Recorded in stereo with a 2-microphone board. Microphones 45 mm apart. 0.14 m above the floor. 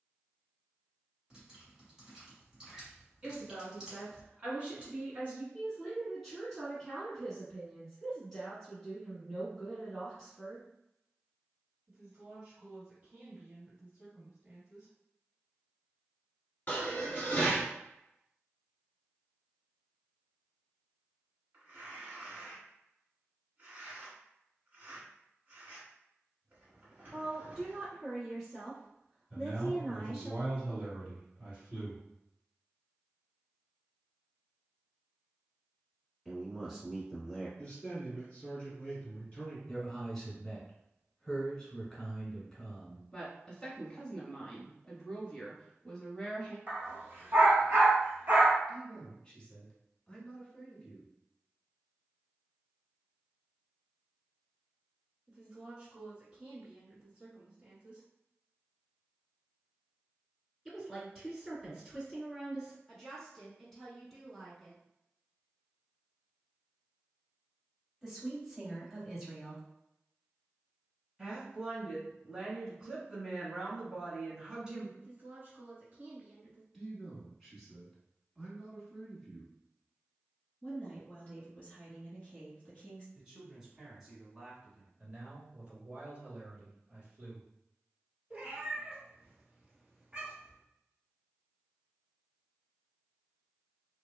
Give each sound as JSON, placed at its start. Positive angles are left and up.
{"t": 1.3, "sound": "dripping", "side_deg": -15, "distance_m": 1.9}
{"t": 3.2, "sound": "a woman speaking", "side_deg": -25, "distance_m": 1.5}
{"t": 5.5, "sound": "a woman speaking", "side_deg": -5, "distance_m": 1.1}
{"t": 11.9, "sound": "a woman speaking", "side_deg": -10, "distance_m": 1.8}
{"t": 16.7, "sound": "dishes clattering", "side_deg": 40, "distance_m": 1.3}
{"t": 21.5, "sound": "tearing paper", "side_deg": -30, "distance_m": 1.4}
{"t": 27.1, "sound": "a woman speaking", "side_deg": -10, "distance_m": 1.5}
{"t": 29.3, "sound": "a man speaking", "side_deg": -5, "distance_m": 1.9}
{"t": 36.2, "sound": "a man speaking", "side_deg": -5, "distance_m": 1.4}
{"t": 37.6, "sound": "a man speaking", "side_deg": 30, "distance_m": 1.9}
{"t": 39.7, "sound": "a man speaking", "side_deg": 10, "distance_m": 1.2}
{"t": 43.1, "sound": "a woman speaking", "side_deg": 15, "distance_m": 1.1}
{"t": 46.7, "sound": "a dog barking", "side_deg": -40, "distance_m": 1.1}
{"t": 48.7, "sound": "a man speaking", "side_deg": 25, "distance_m": 1.1}
{"t": 55.3, "sound": "a woman speaking", "side_deg": -25, "distance_m": 1.4}
{"t": 60.6, "sound": "a woman speaking", "side_deg": 0, "distance_m": 1.9}
{"t": 62.9, "sound": "a woman speaking", "side_deg": 5, "distance_m": 1.1}
{"t": 68.0, "sound": "a woman speaking", "side_deg": -5, "distance_m": 1.9}
{"t": 71.2, "sound": "a woman speaking", "side_deg": -15, "distance_m": 1.1}
{"t": 75.0, "sound": "a woman speaking", "side_deg": -35, "distance_m": 1.5}
{"t": 76.7, "sound": "a man speaking", "side_deg": 0, "distance_m": 1.1}
{"t": 80.6, "sound": "a woman speaking", "side_deg": 25, "distance_m": 1.9}
{"t": 83.2, "sound": "a man speaking", "side_deg": -10, "distance_m": 1.3}
{"t": 85.0, "sound": "a man speaking", "side_deg": -30, "distance_m": 1.3}
{"t": 88.3, "sound": "a cat meowing", "side_deg": -25, "distance_m": 1.3}